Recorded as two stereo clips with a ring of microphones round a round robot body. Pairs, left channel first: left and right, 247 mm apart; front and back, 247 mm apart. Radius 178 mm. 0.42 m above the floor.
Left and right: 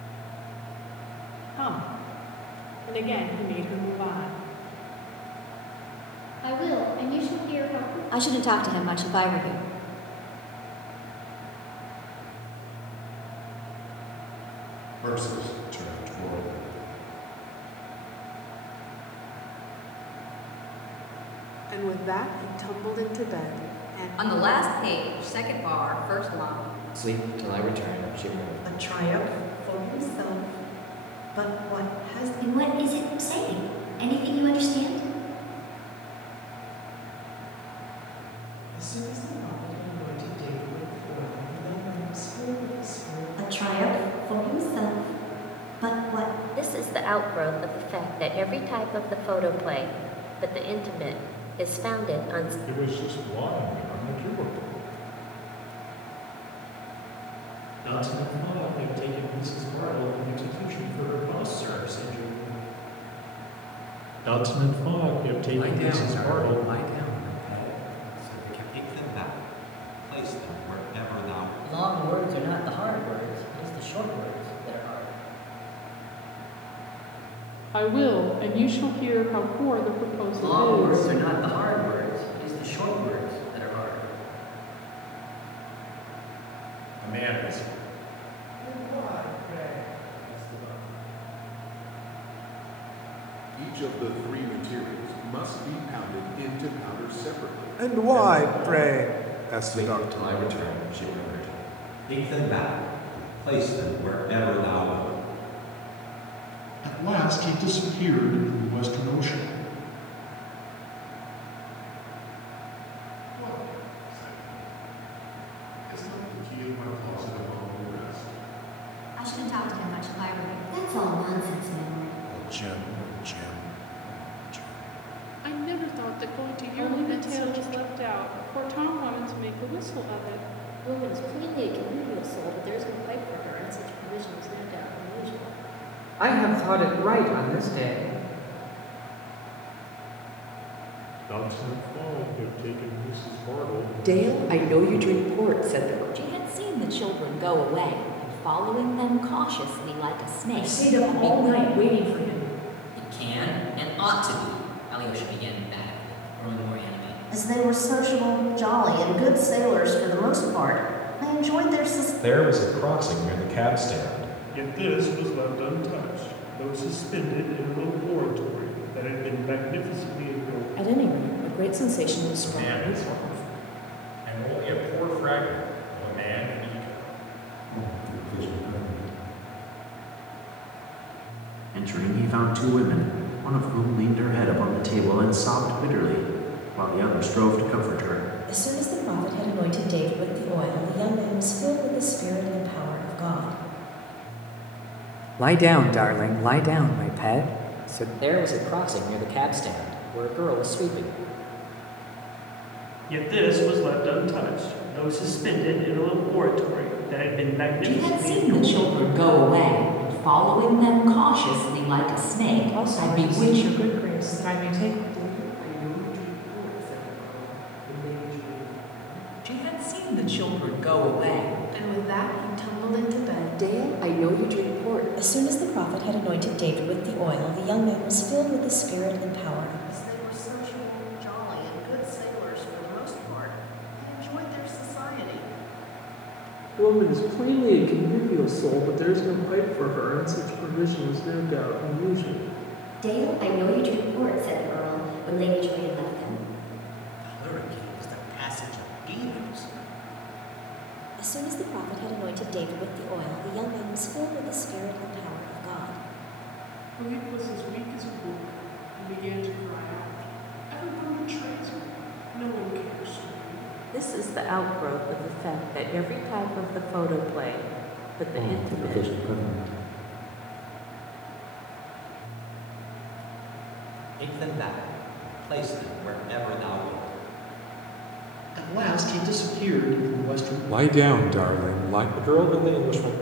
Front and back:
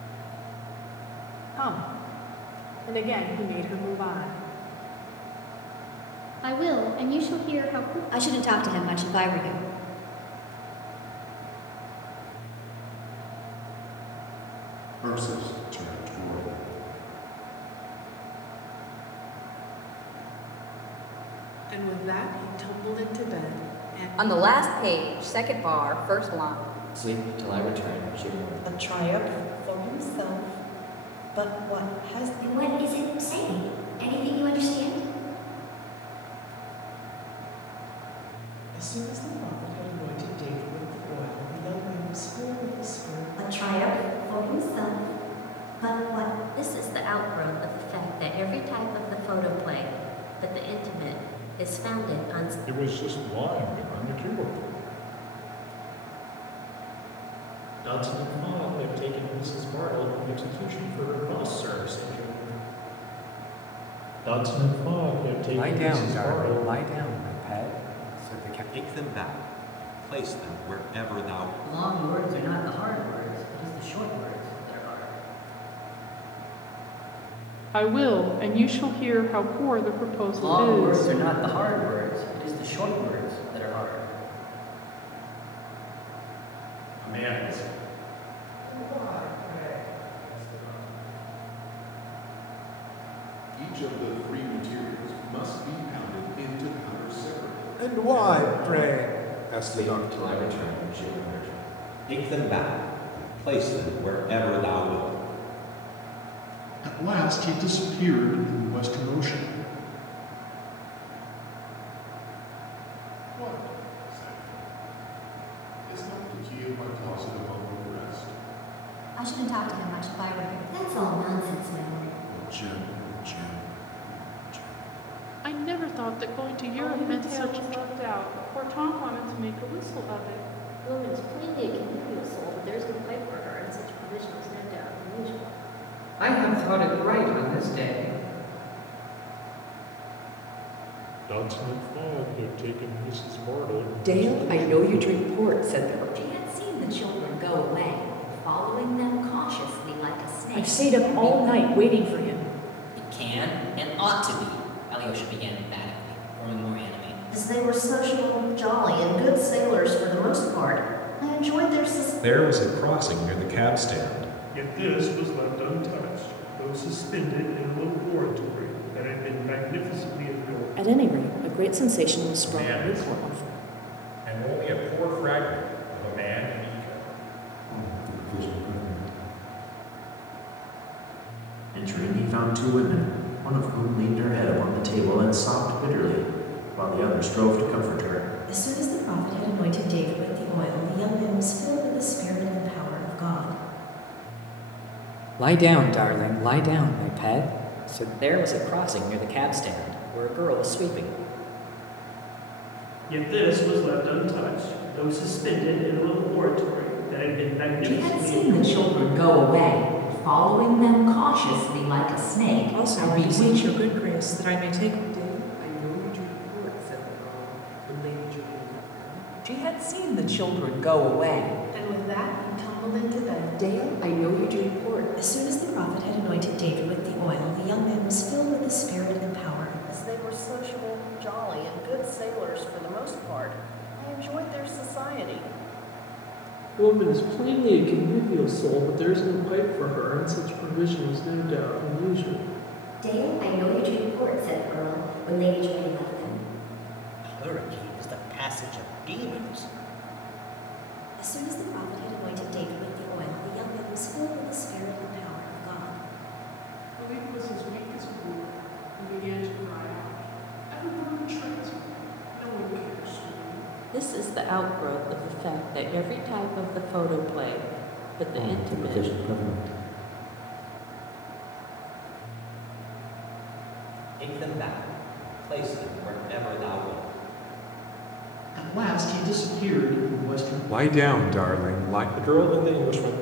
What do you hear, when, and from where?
1.6 s a woman speaking: 60° left, 1.2 m
6.4 s a woman speaking: 125° left, 1.1 m
8.1 s a woman speaking: 35° left, 1.3 m
15.0 s a man speaking: 30° left, 4 m
21.7 s a woman speaking: 15° left, 1.3 m
24.2 s a woman speaking: 105° left, 1.4 m
26.9 s a man speaking: 125° right, 1.4 m
28.6 s a woman speaking: 65° left, 2.5 m
32.4 s a woman speaking: 50° right, 4 m
38.7 s a woman speaking: 65° left, 2.5 m
43.4 s a woman speaking: 25° right, 5 m
46.6 s a woman speaking: 5° right, 1.6 m
52.7 s a man speaking: 135° left, 1.6 m
57.8 s a man speaking: 40° left, 4.5 m
64.2 s a man speaking: 110° right, 1.4 m
65.5 s a man speaking: 85° left, 2.5 m
68.7 s a man speaking: 90° left, 2.5 m
71.6 s a man speaking: 25° right, 2.5 m
77.7 s a woman speaking: 80° left, 0.8 m
80.3 s a man speaking: 75° left, 3.5 m
87.0 s a man speaking: 45° right, 3.5 m
88.6 s a man speaking: 45° right, 5 m
93.6 s a man speaking: 15° right, 1.6 m
97.8 s a man speaking: 30° right, 0.7 m
99.7 s a man speaking: 55° right, 2.5 m
102.1 s a man speaking: 60° left, 2.5 m
106.8 s a man speaking: 30° left, 3 m
113.4 s a man speaking: 70° left, 2.5 m
119.2 s a woman speaking: 70° left, 3.5 m
120.7 s a woman speaking: 15° right, 4.5 m
122.3 s a man speaking: straight ahead, 2.0 m
125.4 s a woman speaking: 85° left, 0.9 m
126.8 s a woman speaking: 105° right, 0.9 m
130.8 s a woman speaking: 80° right, 1.5 m
136.2 s a man speaking: 15° right, 1.7 m
141.3 s a man speaking: 160° left, 1.4 m
144.1 s a woman speaking: 135° right, 1.0 m
146.2 s a woman speaking: 30° right, 1.6 m
150.5 s a woman speaking: 100° left, 1.6 m
153.0 s a man speaking: 55° left, 3 m
157.3 s a woman speaking: 15° right, 3 m
162.2 s a man speaking: 175° left, 1.4 m
164.5 s a man speaking: 35° left, 2.5 m
170.8 s a woman speaking: 135° left, 1.0 m
172.4 s a man speaking: 130° right, 2 m
177.7 s a man speaking: 55° left, 4 m
181.7 s a man speaking: 115° right, 1.4 m
188.5 s a woman speaking: 20° right, 2.5 m
195.4 s a man speaking: 25° left, 0.8 m
198.2 s a man speaking: 150° right, 0.8 m
203.1 s a man speaking: 5° right, 4 m
207.8 s a woman speaking: 20° right, 3.5 m
212.7 s a woman speaking: 175° right, 1.0 m
215.1 s a woman speaking: 155° right, 2 m
219.4 s a woman speaking: 75° left, 1.8 m
221.7 s a woman speaking: 80° right, 2 m
223.6 s a woman speaking: 45° right, 1.2 m
225.2 s a woman speaking: 20° right, 2.0 m
229.9 s a woman speaking: 95° left, 1.8 m
236.8 s a woman speaking: 35° left, 1.1 m
243.0 s a woman speaking: 25° right, 5 m
247.2 s a man speaking: 95° left, 1.9 m
251.2 s a woman speaking: 25° right, 1.6 m
257.0 s a woman speaking: 30° right, 4 m
263.9 s a woman speaking: 155° right, 0.9 m
268.4 s a man speaking: 135° right, 0.9 m
274.2 s a man speaking: 95° right, 2 m
278.6 s a man speaking: 45° right, 2.5 m
280.7 s a man speaking: 80° right, 0.7 m
282.2 s a man speaking: 140° right, 0.9 m